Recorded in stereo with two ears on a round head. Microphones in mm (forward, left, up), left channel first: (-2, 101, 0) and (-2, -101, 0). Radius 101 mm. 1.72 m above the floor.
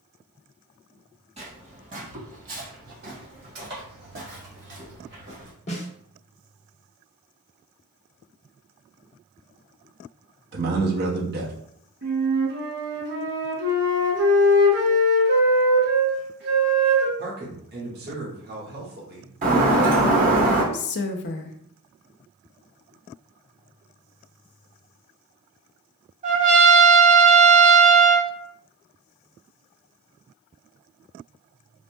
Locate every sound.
1.4 s footsteps: 25° right (ahead or behind), 1.9 m; by 5.5 s 50° right (ahead or behind), 3.5 m
5.7 s a snare drum: 30° left (ahead or behind), 1.1 m
10.5 s a man speaking: 45° right (ahead or behind), 1.0 m
12.0 s a flute: 50° right (ahead or behind), 1.1 m
17.2 s a man speaking: 45° right (ahead or behind), 1.3 m
19.4 s breaking glass: 35° right (ahead or behind), 2 m
20.7 s a woman speaking: 50° left (ahead or behind), 0.5 m
26.2 s a trumpet: 35° right (ahead or behind), 0.8 m